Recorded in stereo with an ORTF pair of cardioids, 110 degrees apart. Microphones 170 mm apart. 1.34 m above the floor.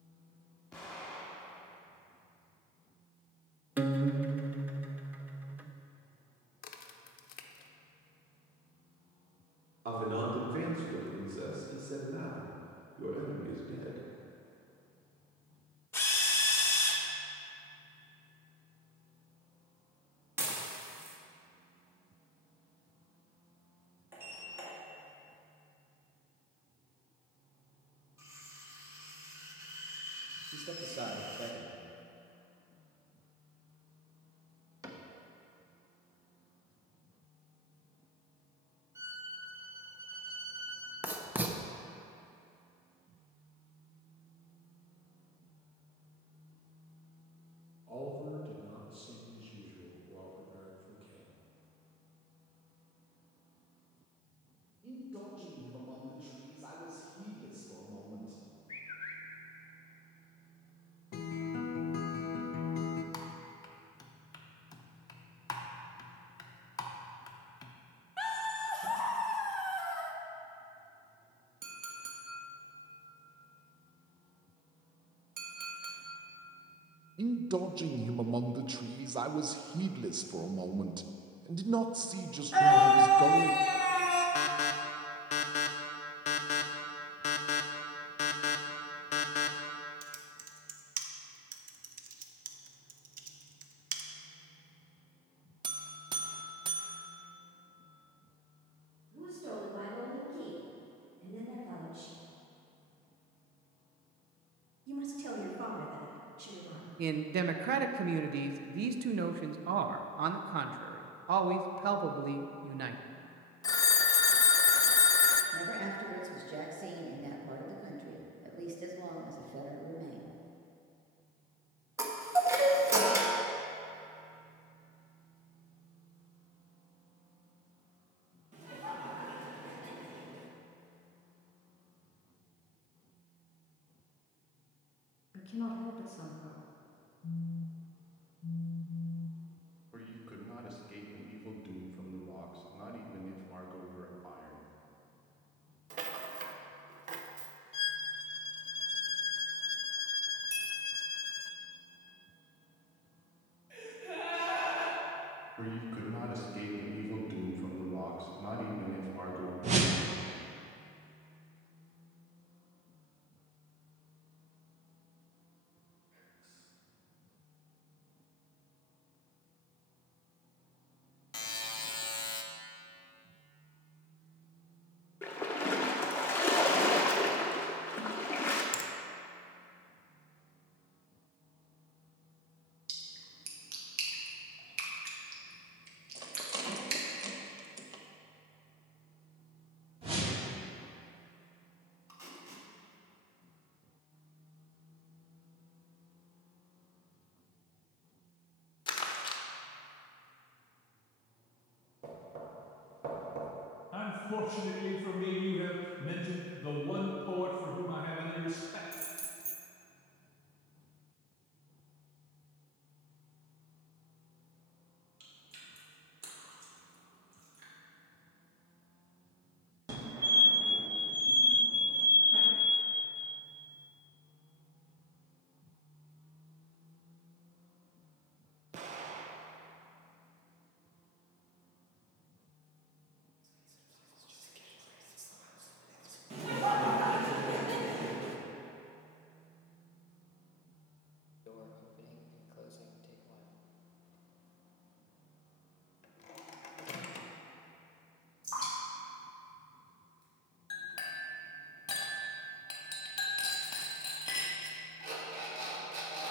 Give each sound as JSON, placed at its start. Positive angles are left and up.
{"t": 0.7, "sound": "an explosion", "azimuth_deg": 5, "distance_m": 2.5}
{"t": 3.8, "sound": "a guitar", "azimuth_deg": -10, "distance_m": 0.6}
{"t": 6.6, "sound": "a crack", "azimuth_deg": 60, "distance_m": 0.7}
{"t": 9.8, "sound": "a man speaking", "azimuth_deg": -55, "distance_m": 3.0}
{"t": 15.9, "sound": "a drill", "azimuth_deg": 15, "distance_m": 1.1}
{"t": 20.4, "sound": "dishes clattering", "azimuth_deg": -15, "distance_m": 1.6}
{"t": 24.1, "sound": "a sliding door", "azimuth_deg": -15, "distance_m": 2.5}
{"t": 28.2, "sound": "cutlery clinking", "azimuth_deg": -15, "distance_m": 1.2}
{"t": 30.5, "sound": "a man speaking", "azimuth_deg": -45, "distance_m": 1.5}
{"t": 34.8, "sound": "a cupboard door", "azimuth_deg": -20, "distance_m": 1.2}
{"t": 39.0, "sound": "a violin", "azimuth_deg": -15, "distance_m": 1.1}
{"t": 41.0, "sound": "writing", "azimuth_deg": -10, "distance_m": 0.8}
{"t": 47.9, "sound": "a man speaking", "azimuth_deg": -35, "distance_m": 2.0}
{"t": 54.8, "sound": "a man speaking", "azimuth_deg": -5, "distance_m": 2.5}
{"t": 58.7, "sound": "a bird", "azimuth_deg": 30, "distance_m": 0.8}
{"t": 61.1, "sound": "a guitar", "azimuth_deg": 65, "distance_m": 0.7}
{"t": 63.1, "sound": "typing on a keyboard", "azimuth_deg": 20, "distance_m": 0.9}
{"t": 68.2, "sound": "laughter", "azimuth_deg": 5, "distance_m": 1.6}
{"t": 71.6, "sound": "a clink", "azimuth_deg": -60, "distance_m": 1.4}
{"t": 77.2, "sound": "a man speaking", "azimuth_deg": -25, "distance_m": 0.6}
{"t": 82.5, "sound": "a scream", "azimuth_deg": -5, "distance_m": 2.0}
{"t": 84.3, "sound": "an alarm", "azimuth_deg": 45, "distance_m": 0.7}
{"t": 90.0, "sound": "typing on a keyboard", "azimuth_deg": -55, "distance_m": 0.8}
{"t": 95.6, "sound": "a buzzer", "azimuth_deg": -25, "distance_m": 0.6}
{"t": 99.1, "sound": "a woman speaking", "azimuth_deg": -35, "distance_m": 3.0}
{"t": 104.9, "sound": "a woman speaking", "azimuth_deg": -70, "distance_m": 2.5}
{"t": 107.0, "sound": "a man speaking", "azimuth_deg": -65, "distance_m": 0.7}
{"t": 113.6, "sound": "a phone ringing", "azimuth_deg": 20, "distance_m": 0.6}
{"t": 115.5, "sound": "a woman speaking", "azimuth_deg": -45, "distance_m": 1.7}
{"t": 122.0, "sound": "a chime", "azimuth_deg": -15, "distance_m": 1.2}
{"t": 128.5, "sound": "laughter", "azimuth_deg": -45, "distance_m": 1.9}
{"t": 135.3, "sound": "a woman speaking", "azimuth_deg": 25, "distance_m": 1.5}
{"t": 137.2, "sound": "a phone buzzing", "azimuth_deg": 40, "distance_m": 0.5}
{"t": 139.9, "sound": "a man speaking", "azimuth_deg": -5, "distance_m": 1.9}
{"t": 145.9, "sound": "a rattle", "azimuth_deg": -45, "distance_m": 0.7}
{"t": 147.7, "sound": "a violin", "azimuth_deg": 35, "distance_m": 0.6}
{"t": 150.5, "sound": "a bell", "azimuth_deg": -45, "distance_m": 2.5}
{"t": 153.7, "sound": "a gasp", "azimuth_deg": -5, "distance_m": 3.0}
{"t": 155.6, "sound": "a man speaking", "azimuth_deg": -15, "distance_m": 2.5}
{"t": 159.6, "sound": "a whoosh", "azimuth_deg": -40, "distance_m": 1.1}
{"t": 166.1, "sound": "whispering", "azimuth_deg": -55, "distance_m": 2.5}
{"t": 171.3, "sound": "a buzzer", "azimuth_deg": 25, "distance_m": 0.8}
{"t": 175.2, "sound": "a splash", "azimuth_deg": 15, "distance_m": 1.0}
{"t": 178.7, "sound": "a finger snap", "azimuth_deg": 30, "distance_m": 0.6}
{"t": 182.9, "sound": "a splash", "azimuth_deg": -60, "distance_m": 1.5}
{"t": 186.2, "sound": "a rattle", "azimuth_deg": -20, "distance_m": 1.0}
{"t": 190.0, "sound": "a whoosh", "azimuth_deg": -35, "distance_m": 2.5}
{"t": 192.1, "sound": "tape being pulled", "azimuth_deg": -15, "distance_m": 1.9}
{"t": 198.9, "sound": "crumpling", "azimuth_deg": 30, "distance_m": 1.0}
{"t": 202.0, "sound": "knocking", "azimuth_deg": -50, "distance_m": 1.6}
{"t": 203.9, "sound": "a man speaking", "azimuth_deg": 25, "distance_m": 1.4}
{"t": 208.9, "sound": "keys jangling", "azimuth_deg": -20, "distance_m": 1.3}
{"t": 215.2, "sound": "chewing", "azimuth_deg": -50, "distance_m": 2.5}
{"t": 219.9, "sound": "a fire alarm", "azimuth_deg": -20, "distance_m": 2.5}
{"t": 228.7, "sound": "an explosion", "azimuth_deg": -45, "distance_m": 0.7}
{"t": 233.4, "sound": "whispering", "azimuth_deg": -45, "distance_m": 2.0}
{"t": 236.3, "sound": "laughter", "azimuth_deg": -40, "distance_m": 1.9}
{"t": 241.5, "sound": "a microwave", "azimuth_deg": 40, "distance_m": 1.0}
{"t": 248.4, "sound": "dripping", "azimuth_deg": -25, "distance_m": 3.0}
{"t": 250.7, "sound": "a clink", "azimuth_deg": 25, "distance_m": 1.5}
{"t": 255.0, "sound": "an alarm clock", "azimuth_deg": -55, "distance_m": 2.5}